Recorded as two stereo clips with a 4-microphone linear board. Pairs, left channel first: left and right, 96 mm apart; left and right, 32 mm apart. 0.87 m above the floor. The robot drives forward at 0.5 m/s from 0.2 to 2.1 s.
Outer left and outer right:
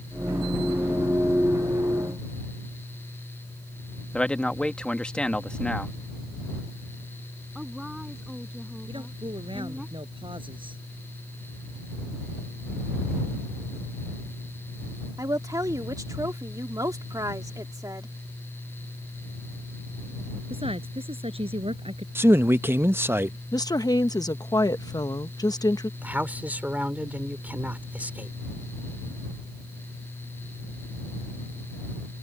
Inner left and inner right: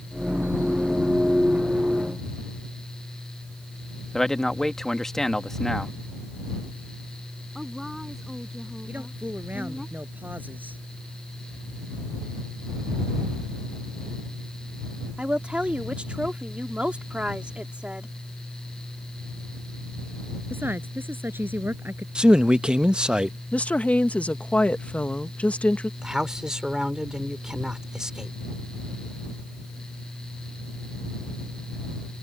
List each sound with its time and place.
4.1 s a man speaking: 10° left (ahead or behind)
7.5 s a woman speaking: 5° right (ahead or behind)
8.9 s a man speaking: 60° right (ahead or behind)
15.2 s a woman speaking: 35° right (ahead or behind)
20.5 s a woman speaking: 85° right
22.1 s a man speaking: 25° right (ahead or behind)
23.5 s a woman speaking: 45° left (ahead or behind)
26.0 s a man speaking: 15° right (ahead or behind)